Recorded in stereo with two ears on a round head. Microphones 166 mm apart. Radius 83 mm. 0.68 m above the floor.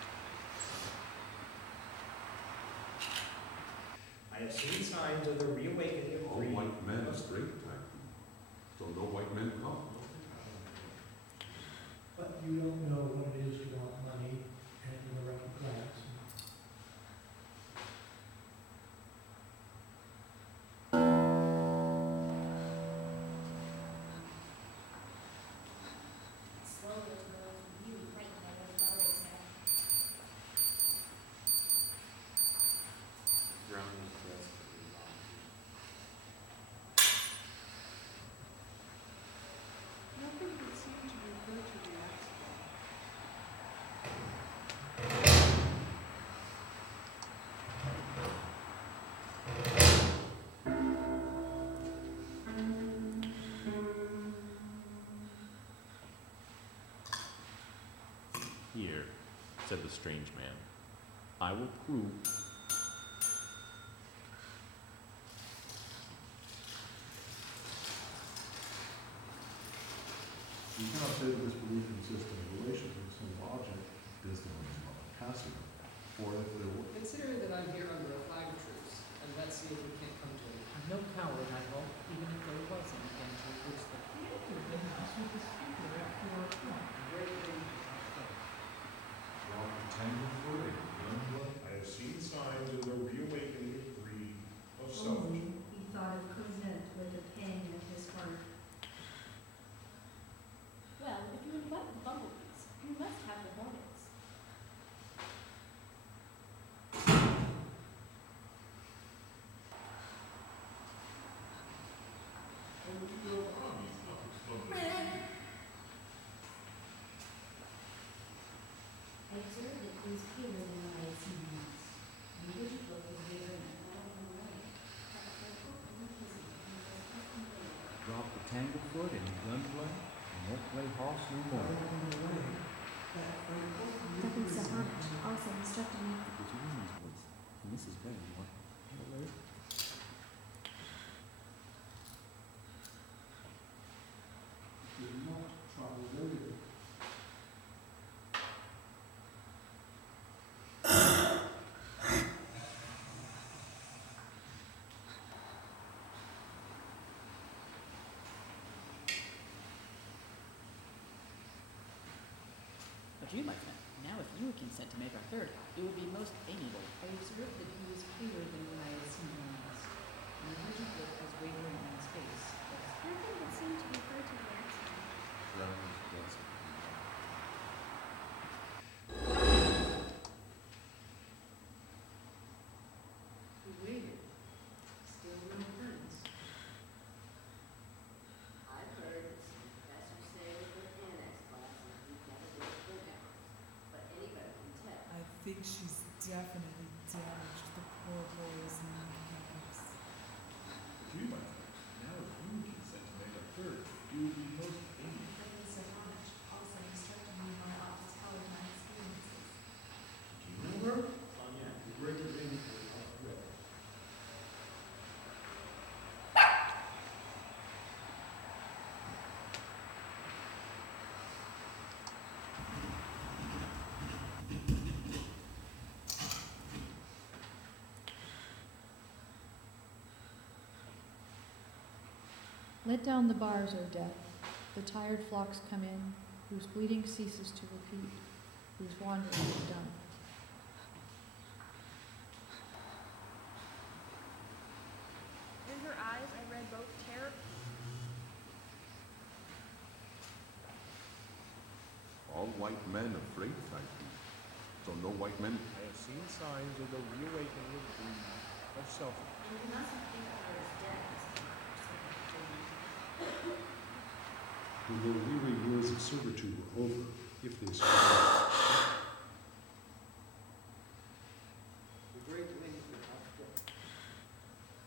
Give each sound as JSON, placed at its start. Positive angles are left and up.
{"t": 0.5, "sound": "dripping", "side_deg": -25, "distance_m": 1.3}
{"t": 3.0, "sound": "a camera shutter", "side_deg": -80, "distance_m": 1.2}
{"t": 4.3, "sound": "a man speaking", "side_deg": 65, "distance_m": 2.5}
{"t": 6.2, "sound": "a man speaking", "side_deg": 60, "distance_m": 1.4}
{"t": 9.9, "sound": "a man speaking", "side_deg": 80, "distance_m": 4.0}
{"t": 12.2, "sound": "a man speaking", "side_deg": -80, "distance_m": 2.5}
{"t": 16.3, "sound": "a dropped coin", "side_deg": 65, "distance_m": 1.7}
{"t": 20.9, "sound": "a guitar", "side_deg": -30, "distance_m": 1.4}
{"t": 26.6, "sound": "a woman speaking", "side_deg": -40, "distance_m": 3.0}
{"t": 28.8, "sound": "an alarm", "side_deg": -75, "distance_m": 1.6}
{"t": 33.5, "sound": "a man speaking", "side_deg": -10, "distance_m": 1.6}
{"t": 37.0, "sound": "breaking glass", "side_deg": -85, "distance_m": 5.0}
{"t": 40.2, "sound": "a woman speaking", "side_deg": 40, "distance_m": 1.0}
{"t": 44.0, "sound": "a rattle", "side_deg": -10, "distance_m": 2.0}
{"t": 50.6, "sound": "a piano", "side_deg": -75, "distance_m": 0.5}
{"t": 57.0, "sound": "chewing", "side_deg": 15, "distance_m": 1.0}
{"t": 58.7, "sound": "a man speaking", "side_deg": 25, "distance_m": 0.5}
{"t": 62.2, "sound": "a buzzer", "side_deg": 75, "distance_m": 2.0}
{"t": 65.3, "sound": "crumpling", "side_deg": 75, "distance_m": 4.5}
{"t": 70.8, "sound": "a man speaking", "side_deg": -20, "distance_m": 1.6}
{"t": 76.9, "sound": "a man speaking", "side_deg": 50, "distance_m": 1.8}
{"t": 80.7, "sound": "a man speaking", "side_deg": 35, "distance_m": 1.2}
{"t": 84.1, "sound": "a woman speaking", "side_deg": -55, "distance_m": 5.0}
{"t": 87.0, "sound": "a man speaking", "side_deg": 5, "distance_m": 1.6}
{"t": 89.3, "sound": "a man speaking", "side_deg": -35, "distance_m": 2.5}
{"t": 91.6, "sound": "a man speaking", "side_deg": 60, "distance_m": 3.0}
{"t": 94.9, "sound": "a woman speaking", "side_deg": 70, "distance_m": 2.5}
{"t": 101.0, "sound": "a woman speaking", "side_deg": 40, "distance_m": 1.3}
{"t": 106.9, "sound": "a door slam", "side_deg": -65, "distance_m": 3.5}
{"t": 112.8, "sound": "a man speaking", "side_deg": 60, "distance_m": 3.5}
{"t": 114.7, "sound": "singing", "side_deg": 20, "distance_m": 1.1}
{"t": 119.3, "sound": "a woman speaking", "side_deg": 75, "distance_m": 3.5}
{"t": 123.8, "sound": "a woman speaking", "side_deg": 75, "distance_m": 5.5}
{"t": 127.9, "sound": "a man speaking", "side_deg": 10, "distance_m": 0.7}
{"t": 131.5, "sound": "a woman speaking", "side_deg": 75, "distance_m": 2.0}
{"t": 134.2, "sound": "a woman speaking", "side_deg": -15, "distance_m": 0.8}
{"t": 136.2, "sound": "a man speaking", "side_deg": 35, "distance_m": 0.6}
{"t": 139.7, "sound": "a camera shutter", "side_deg": 25, "distance_m": 1.1}
{"t": 144.8, "sound": "a woman speaking", "side_deg": -70, "distance_m": 4.0}
{"t": 148.3, "sound": "a clap", "side_deg": -70, "distance_m": 1.9}
{"t": 150.8, "sound": "a gasp", "side_deg": -40, "distance_m": 0.7}
{"t": 152.3, "sound": "a toilet flushing", "side_deg": 65, "distance_m": 4.5}
{"t": 159.1, "sound": "tapping", "side_deg": -45, "distance_m": 2.0}
{"t": 163.2, "sound": "a man speaking", "side_deg": 30, "distance_m": 0.6}
{"t": 167.0, "sound": "a woman speaking", "side_deg": 25, "distance_m": 1.3}
{"t": 173.0, "sound": "a woman speaking", "side_deg": -55, "distance_m": 0.8}
{"t": 175.4, "sound": "a man speaking", "side_deg": 35, "distance_m": 0.7}
{"t": 179.1, "sound": "a whoosh", "side_deg": 10, "distance_m": 0.9}
{"t": 183.6, "sound": "a woman speaking", "side_deg": -65, "distance_m": 2.5}
{"t": 188.7, "sound": "a woman speaking", "side_deg": -30, "distance_m": 1.5}
{"t": 195.1, "sound": "a woman speaking", "side_deg": -35, "distance_m": 0.9}
{"t": 201.0, "sound": "a man speaking", "side_deg": 35, "distance_m": 1.1}
{"t": 205.3, "sound": "a woman speaking", "side_deg": 70, "distance_m": 3.0}
{"t": 210.3, "sound": "a man speaking", "side_deg": -60, "distance_m": 2.5}
{"t": 211.8, "sound": "a man speaking", "side_deg": 80, "distance_m": 5.0}
{"t": 216.3, "sound": "a dog barking", "side_deg": 40, "distance_m": 0.9}
{"t": 222.6, "sound": "writing", "side_deg": -85, "distance_m": 3.0}
{"t": 226.1, "sound": "tape being pulled", "side_deg": 35, "distance_m": 1.4}
{"t": 232.8, "sound": "a woman speaking", "side_deg": -30, "distance_m": 0.6}
{"t": 239.3, "sound": "an explosion", "side_deg": -20, "distance_m": 2.5}
{"t": 245.6, "sound": "a woman speaking", "side_deg": 10, "distance_m": 0.7}
{"t": 247.4, "sound": "a phone buzzing", "side_deg": 30, "distance_m": 0.8}
{"t": 252.3, "sound": "a man speaking", "side_deg": -20, "distance_m": 0.7}
{"t": 255.7, "sound": "a man speaking", "side_deg": -15, "distance_m": 0.5}
{"t": 259.4, "sound": "a woman speaking", "side_deg": -70, "distance_m": 3.0}
{"t": 263.2, "sound": "a cough", "side_deg": 30, "distance_m": 0.7}
{"t": 264.9, "sound": "a man speaking", "side_deg": 40, "distance_m": 0.9}
{"t": 267.8, "sound": "breathing", "side_deg": 40, "distance_m": 1.5}
{"t": 272.1, "sound": "a man speaking", "side_deg": -50, "distance_m": 1.4}
{"t": 273.6, "sound": "a dropped coin", "side_deg": 75, "distance_m": 0.6}